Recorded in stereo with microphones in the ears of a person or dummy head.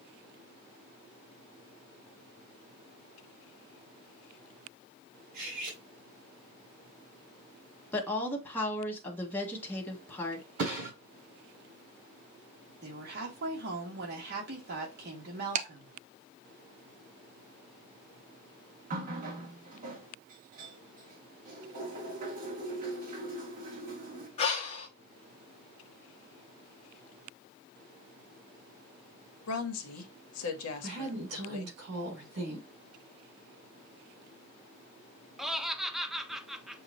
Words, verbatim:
But all the powers of the vegetative part. They were halfway home when a happy thought came to Malcolm. Bronzy, said Jasper. I hadn't time Wait. to call or think.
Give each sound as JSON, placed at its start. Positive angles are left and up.
{"t": 5.3, "sound": "cutlery clinking", "side_deg": -50, "distance_m": 2.5}
{"t": 7.9, "sound": "a woman speaking", "side_deg": 10, "distance_m": 1.5}
{"t": 10.6, "sound": "a thud", "side_deg": -50, "distance_m": 4.0}
{"t": 12.8, "sound": "a woman speaking", "side_deg": -55, "distance_m": 1.5}
{"t": 15.6, "sound": "ticking", "side_deg": -40, "distance_m": 0.7}
{"t": 18.9, "sound": "a running tap", "side_deg": -45, "distance_m": 1.1}
{"t": 24.4, "sound": "breathing", "side_deg": 35, "distance_m": 0.9}
{"t": 29.5, "sound": "a woman speaking", "side_deg": 80, "distance_m": 1.3}
{"t": 30.8, "sound": "a woman speaking", "side_deg": -60, "distance_m": 3.0}
{"t": 35.4, "sound": "laughter", "side_deg": -5, "distance_m": 0.7}